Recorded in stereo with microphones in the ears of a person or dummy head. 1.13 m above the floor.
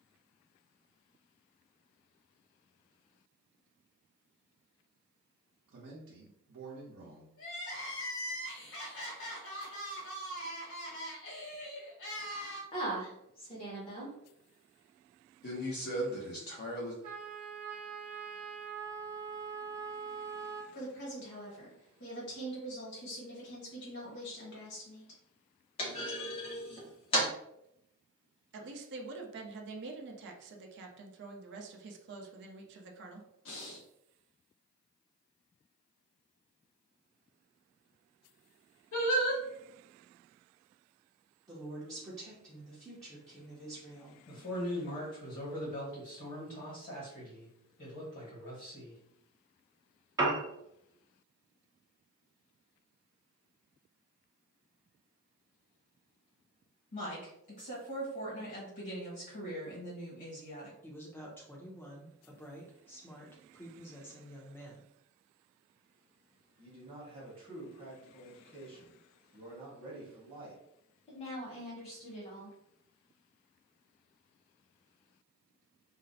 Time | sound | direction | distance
5.7 | a man speaking | 60° right (ahead or behind) | 0.7 m
7.4 | crying | 75° left (ahead or behind) | 1.2 m
12.7 | a woman speaking | 30° left (ahead or behind) | 0.8 m
15.4 | a man speaking | 55° left (ahead or behind) | 0.7 m
17.0 | a trumpet | 45° right (ahead or behind) | 0.9 m
20.7 | a woman speaking | 60° left (ahead or behind) | 1.3 m
25.8 | a clunk | 30° left (ahead or behind) | 0.7 m
28.5 | a woman speaking | 55° right (ahead or behind) | 0.6 m
33.5 | breathing | 70° left (ahead or behind) | 0.8 m
38.9 | singing | 70° left (ahead or behind) | 1.1 m
41.5 | a woman speaking | 15° right (ahead or behind) | 0.6 m
44.3 | a man speaking | 45° left (ahead or behind) | 1.2 m
50.2 | a piano | 20° right (ahead or behind) | 0.6 m
56.9 | a woman speaking | 40° left (ahead or behind) | 1.3 m
60.8 | a woman speaking | 15° left (ahead or behind) | 0.6 m
66.6 | a man speaking | 25° right (ahead or behind) | 1.0 m
71.1 | a woman speaking | 30° left (ahead or behind) | 1.0 m